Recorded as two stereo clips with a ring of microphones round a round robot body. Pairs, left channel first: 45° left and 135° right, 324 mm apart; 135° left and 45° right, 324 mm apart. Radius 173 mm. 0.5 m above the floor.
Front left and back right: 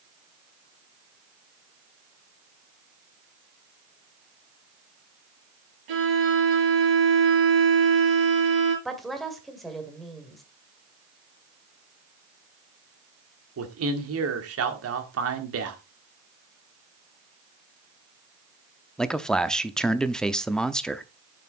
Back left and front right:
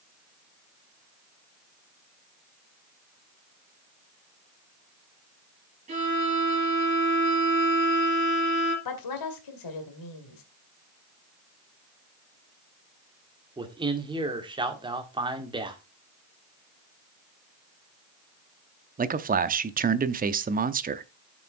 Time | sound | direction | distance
5.9 | a violin | 115° right | 6 m
8.8 | a woman speaking | 135° left | 2.0 m
13.6 | a man speaking | 115° right | 1.8 m
19.0 | a man speaking | 40° right | 0.7 m